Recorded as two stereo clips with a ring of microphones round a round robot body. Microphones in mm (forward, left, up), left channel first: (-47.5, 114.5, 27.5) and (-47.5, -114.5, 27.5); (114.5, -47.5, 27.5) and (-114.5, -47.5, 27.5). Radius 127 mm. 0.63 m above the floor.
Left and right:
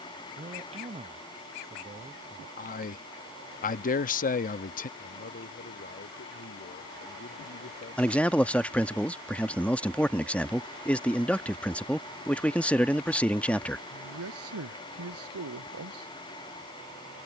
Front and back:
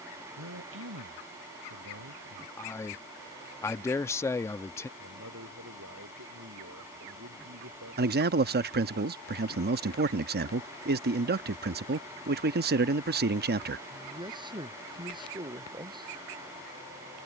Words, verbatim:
Where am I? Today, I I dare say I've attended Motherhood Arrives at New York, aided the An reflection. example of such principles, perhaps the most important example, is the inductive principle, which we considered in the preceding chapter. Yes, sir. He is still with us.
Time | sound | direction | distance
0.4 | a man speaking | 150° right | ?
2.6 | a man speaking | 70° left | ?
5.0 | a man speaking | 135° left | ?
8.0 | a man speaking | 175° left | ?
13.9 | a man speaking | 110° right | ?